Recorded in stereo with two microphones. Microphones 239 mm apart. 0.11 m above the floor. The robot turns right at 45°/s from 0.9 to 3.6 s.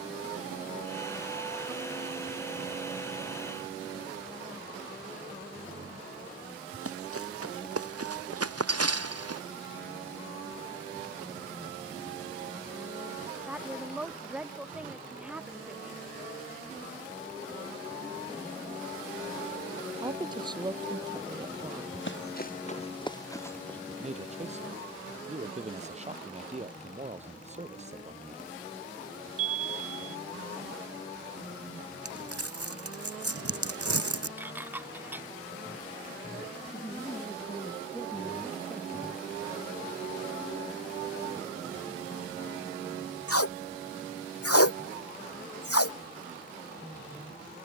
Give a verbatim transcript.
That was the most dreadful thing that can happen to me. Abby just looked intently at Ron. Major Tracy, you are giving us a shocking idea of the morals and service, said Ron.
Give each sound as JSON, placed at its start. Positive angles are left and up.
{"t": 6.7, "sound": "running footsteps", "side_deg": -65}
{"t": 13.5, "sound": "a woman speaking", "side_deg": -5}
{"t": 20.0, "sound": "a woman speaking", "side_deg": -15}
{"t": 21.9, "sound": "running footsteps", "side_deg": 55}
{"t": 23.9, "sound": "a man speaking", "side_deg": -25}
{"t": 29.4, "sound": "a chime", "side_deg": -70}
{"t": 32.0, "sound": "crumpling", "side_deg": -70}
{"t": 34.4, "sound": "dishes clattering", "side_deg": -10}
{"t": 36.7, "sound": "a man speaking", "side_deg": 10}
{"t": 43.3, "sound": "tape being pulled", "side_deg": 70}